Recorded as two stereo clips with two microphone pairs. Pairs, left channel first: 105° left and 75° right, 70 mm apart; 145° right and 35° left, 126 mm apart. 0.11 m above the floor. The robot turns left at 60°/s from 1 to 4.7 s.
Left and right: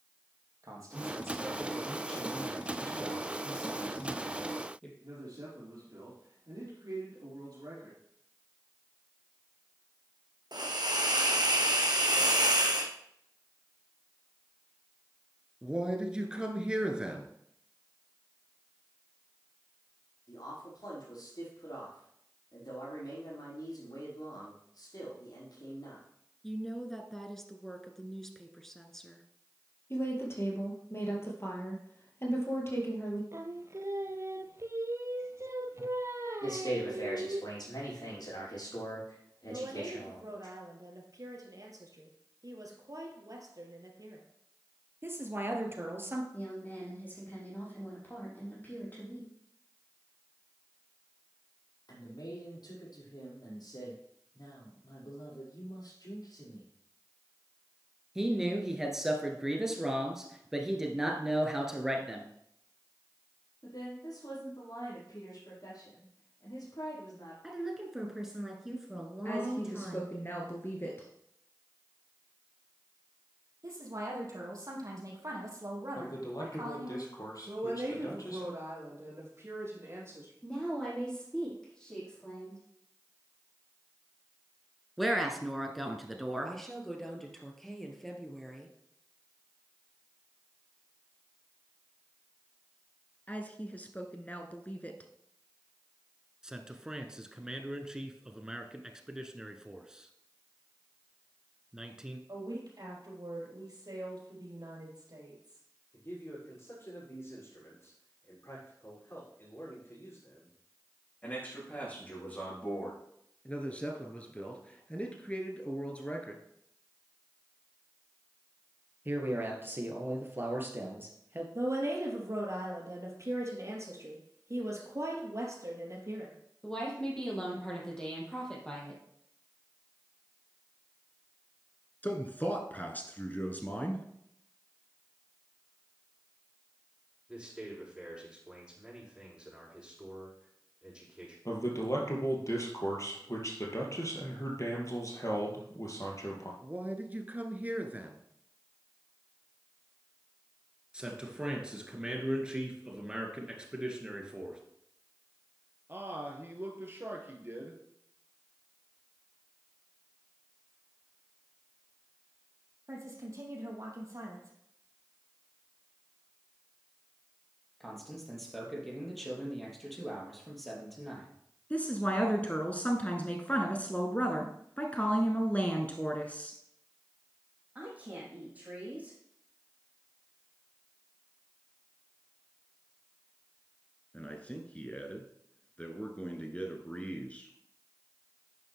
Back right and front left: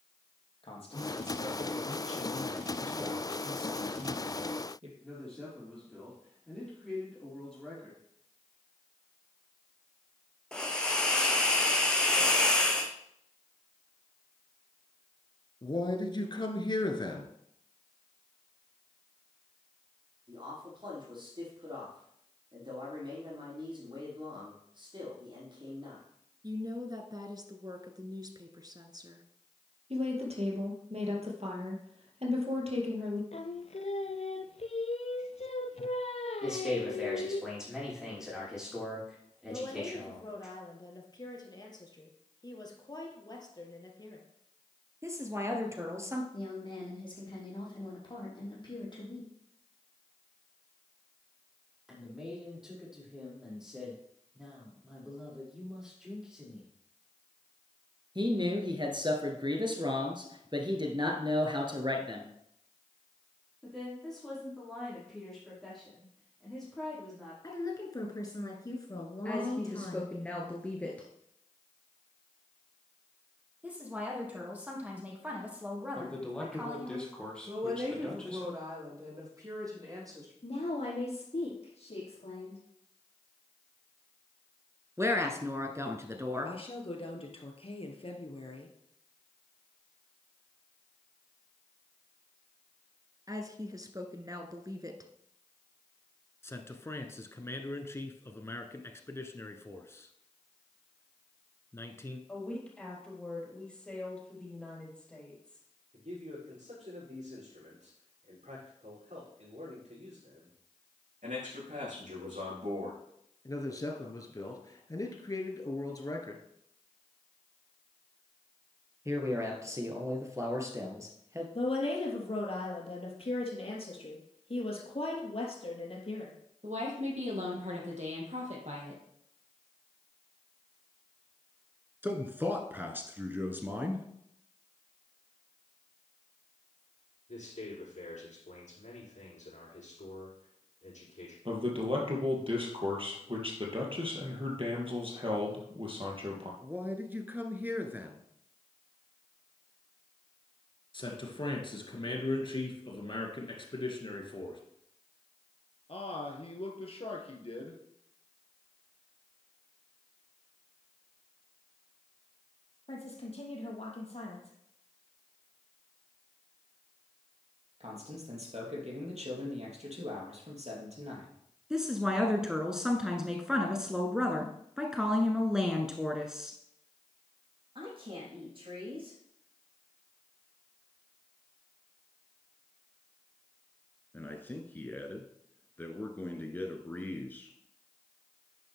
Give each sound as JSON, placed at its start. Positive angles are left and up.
{"t": 0.6, "sound": "a man speaking", "azimuth_deg": -110, "distance_m": 3.5}
{"t": 5.0, "sound": "a man speaking", "azimuth_deg": -60, "distance_m": 4.0}
{"t": 10.5, "sound": "a hiss", "azimuth_deg": -65, "distance_m": 1.5}
{"t": 15.6, "sound": "a man speaking", "azimuth_deg": -150, "distance_m": 1.6}
{"t": 20.3, "sound": "a man speaking", "azimuth_deg": 85, "distance_m": 5.5}
{"t": 26.4, "sound": "a woman speaking", "azimuth_deg": 25, "distance_m": 1.2}
{"t": 29.9, "sound": "a woman speaking", "azimuth_deg": 55, "distance_m": 3.0}
{"t": 33.3, "sound": "singing", "azimuth_deg": -125, "distance_m": 0.7}
{"t": 36.4, "sound": "a man speaking", "azimuth_deg": 120, "distance_m": 6.0}
{"t": 39.5, "sound": "a woman speaking", "azimuth_deg": -95, "distance_m": 2.5}
{"t": 45.0, "sound": "a woman speaking", "azimuth_deg": -30, "distance_m": 1.8}
{"t": 46.3, "sound": "a woman speaking", "azimuth_deg": 165, "distance_m": 5.5}
{"t": 51.9, "sound": "a man speaking", "azimuth_deg": 120, "distance_m": 5.5}
{"t": 58.1, "sound": "a man speaking", "azimuth_deg": 5, "distance_m": 1.6}
{"t": 63.6, "sound": "a woman speaking", "azimuth_deg": 125, "distance_m": 5.0}
{"t": 67.4, "sound": "a woman speaking", "azimuth_deg": -160, "distance_m": 1.6}
{"t": 69.2, "sound": "a woman speaking", "azimuth_deg": 140, "distance_m": 1.7}
{"t": 73.6, "sound": "a woman speaking", "azimuth_deg": -45, "distance_m": 3.5}
{"t": 76.0, "sound": "a man speaking", "azimuth_deg": 130, "distance_m": 3.0}
{"t": 77.5, "sound": "a woman speaking", "azimuth_deg": -25, "distance_m": 4.5}
{"t": 80.4, "sound": "a woman speaking", "azimuth_deg": 180, "distance_m": 5.5}
{"t": 85.0, "sound": "a woman speaking", "azimuth_deg": 15, "distance_m": 1.2}
{"t": 86.5, "sound": "a woman speaking", "azimuth_deg": -175, "distance_m": 2.0}
{"t": 93.3, "sound": "a woman speaking", "azimuth_deg": 60, "distance_m": 1.2}
{"t": 96.4, "sound": "a man speaking", "azimuth_deg": -145, "distance_m": 1.1}
{"t": 102.3, "sound": "a woman speaking", "azimuth_deg": -65, "distance_m": 4.0}
{"t": 105.9, "sound": "a man speaking", "azimuth_deg": 50, "distance_m": 6.5}
{"t": 111.2, "sound": "a man speaking", "azimuth_deg": 35, "distance_m": 5.5}
{"t": 113.5, "sound": "a man speaking", "azimuth_deg": 165, "distance_m": 1.8}
{"t": 119.0, "sound": "a man speaking", "azimuth_deg": -25, "distance_m": 2.5}
{"t": 121.5, "sound": "a woman speaking", "azimuth_deg": -115, "distance_m": 3.5}
{"t": 126.6, "sound": "a woman speaking", "azimuth_deg": 25, "distance_m": 3.5}
{"t": 132.0, "sound": "a man speaking", "azimuth_deg": 85, "distance_m": 1.5}
{"t": 137.3, "sound": "a man speaking", "azimuth_deg": -155, "distance_m": 6.0}
{"t": 141.4, "sound": "a man speaking", "azimuth_deg": 70, "distance_m": 3.0}
{"t": 146.6, "sound": "a man speaking", "azimuth_deg": -30, "distance_m": 1.2}
{"t": 150.9, "sound": "a man speaking", "azimuth_deg": -150, "distance_m": 2.0}
{"t": 155.9, "sound": "a man speaking", "azimuth_deg": -125, "distance_m": 2.5}
{"t": 162.9, "sound": "a woman speaking", "azimuth_deg": -115, "distance_m": 3.5}
{"t": 167.8, "sound": "a man speaking", "azimuth_deg": 15, "distance_m": 3.5}
{"t": 171.7, "sound": "a woman speaking", "azimuth_deg": 110, "distance_m": 1.2}
{"t": 177.8, "sound": "a woman speaking", "azimuth_deg": -10, "distance_m": 5.0}
{"t": 184.1, "sound": "a man speaking", "azimuth_deg": 150, "distance_m": 1.2}